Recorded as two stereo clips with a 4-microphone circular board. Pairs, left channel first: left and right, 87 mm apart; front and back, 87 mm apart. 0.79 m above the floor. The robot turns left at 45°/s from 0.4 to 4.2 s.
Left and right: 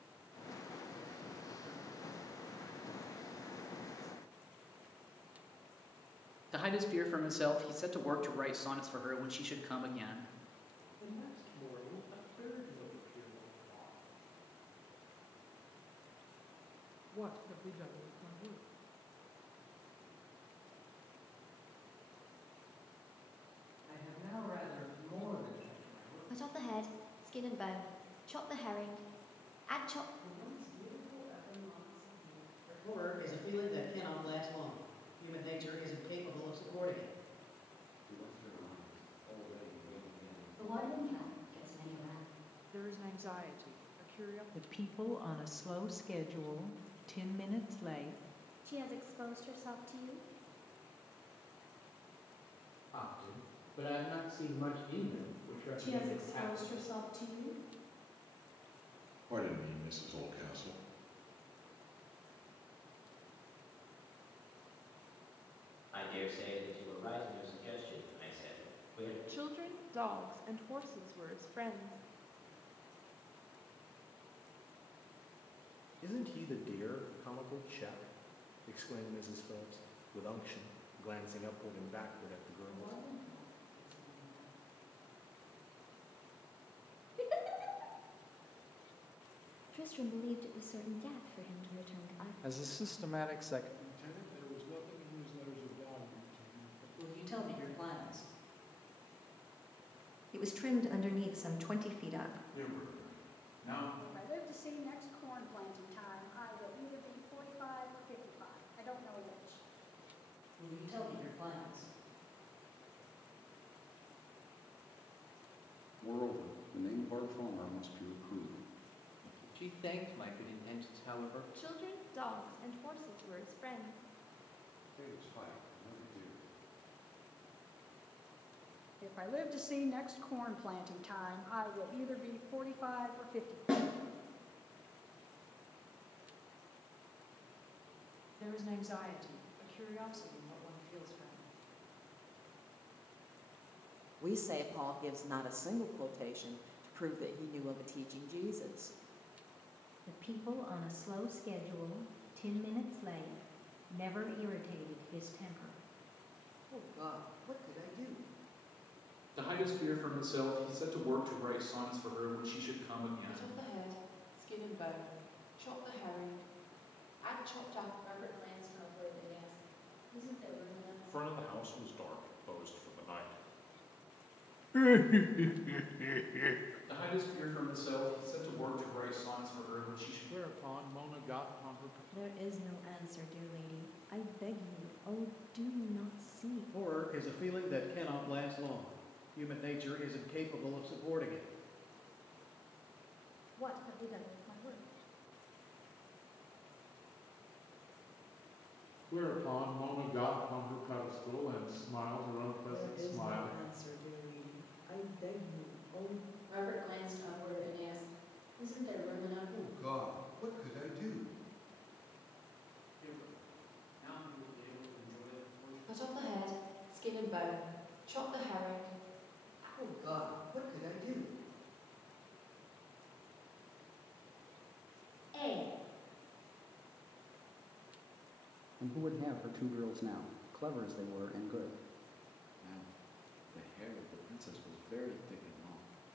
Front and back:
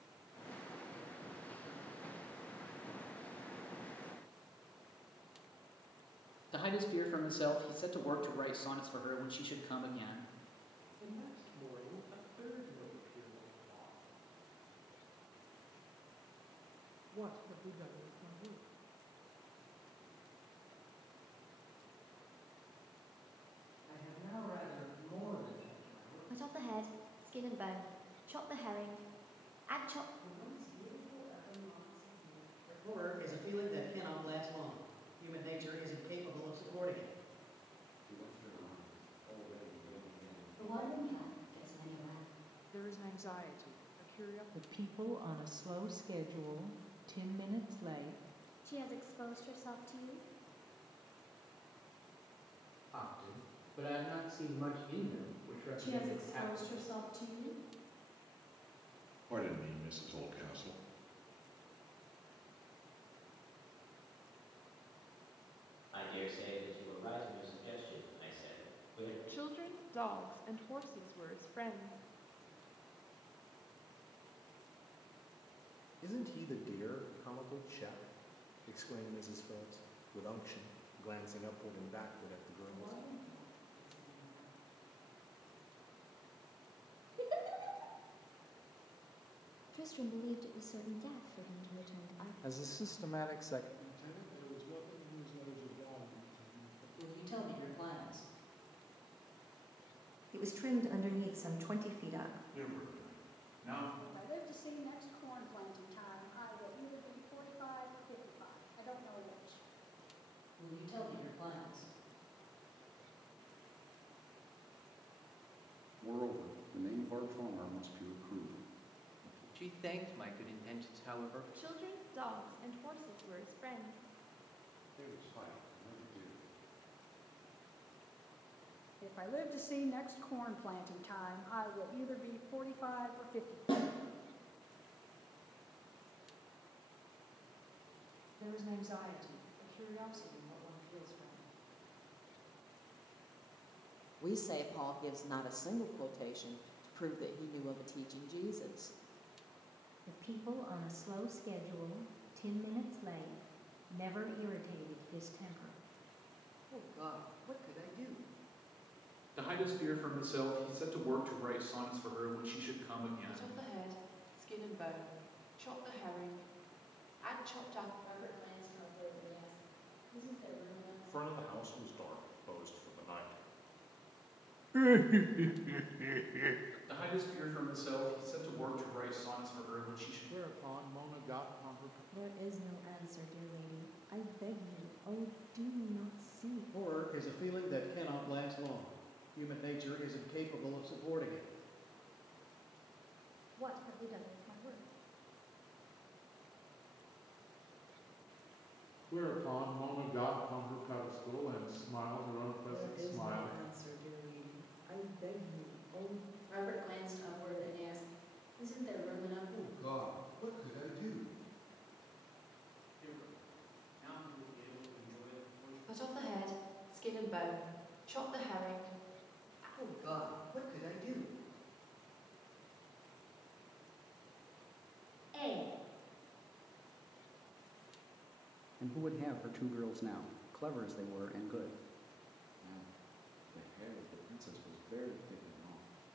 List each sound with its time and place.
6.5 s a man speaking: 5° right, 1.0 m
11.0 s a woman speaking: 115° left, 1.8 m
17.1 s a woman speaking: 175° right, 0.7 m
23.9 s a man speaking: 35° right, 2 m
26.3 s a woman speaking: 155° left, 1.0 m
30.2 s a woman speaking: 60° right, 3 m
32.8 s a man speaking: 120° left, 2.5 m
38.0 s a man speaking: 65° left, 3.5 m
40.6 s a woman speaking: 25° right, 3 m
42.7 s a woman speaking: 40° right, 0.6 m
44.5 s a woman speaking: 175° right, 0.8 m
48.6 s a woman speaking: 45° right, 1.1 m
52.9 s a man speaking: 85° left, 1.9 m
55.8 s a woman speaking: 45° left, 3.5 m
59.3 s a man speaking: 105° right, 1.5 m
65.9 s a man speaking: 30° left, 3.5 m
69.3 s a woman speaking: 50° right, 0.7 m
76.0 s a man speaking: 30° left, 1.0 m
82.7 s a woman speaking: 80° left, 2.5 m
87.2 s a giggle: 175° right, 1.3 m
89.7 s a woman speaking: 25° left, 0.9 m
92.4 s a man speaking: straight ahead, 0.6 m
93.8 s a man speaking: 15° left, 1.3 m
97.0 s a woman speaking: 10° left, 2.5 m
100.3 s a woman speaking: 165° right, 1.0 m
102.5 s a man speaking: 100° left, 4.5 m
104.0 s a woman speaking: 30° left, 1.3 m
110.6 s a woman speaking: 25° right, 4 m
116.0 s a man speaking: 125° left, 1.3 m
119.5 s a man speaking: 90° left, 1.1 m
121.5 s a woman speaking: 135° left, 0.8 m
125.0 s a man speaking: 60° left, 1.3 m
129.0 s a woman speaking: 25° right, 0.7 m
133.7 s a snare drum: 10° right, 2.5 m
138.4 s a woman speaking: straight behind, 1.5 m
144.2 s a woman speaking: 35° right, 0.7 m
150.1 s a woman speaking: 145° right, 1.0 m
156.7 s a man speaking: 115° right, 1.3 m
159.4 s a man speaking: 110° right, 1.9 m
163.3 s a woman speaking: 80° left, 1.5 m
168.0 s a woman speaking: 15° left, 3.5 m
171.0 s a man speaking: 35° left, 1.4 m
174.7 s laughter: 140° left, 0.6 m
176.9 s a man speaking: 85° left, 3.5 m
180.3 s a man speaking: 160° right, 0.7 m
182.1 s a woman speaking: straight behind, 0.8 m
186.7 s a man speaking: 20° left, 0.8 m
193.6 s a woman speaking: 140° left, 1.2 m
199.1 s a man speaking: 50° left, 1.4 m
202.7 s a woman speaking: 120° left, 2 m
206.5 s a woman speaking: 85° right, 3.5 m
209.5 s a man speaking: straight ahead, 3 m
213.0 s a man speaking: 75° left, 4.5 m
215.9 s a woman speaking: 80° right, 2 m
219.8 s a man speaking: 80° right, 3 m
225.3 s a woman speaking: 100° left, 3 m
228.8 s a man speaking: 95° right, 0.6 m
232.6 s a man speaking: 170° right, 1.0 m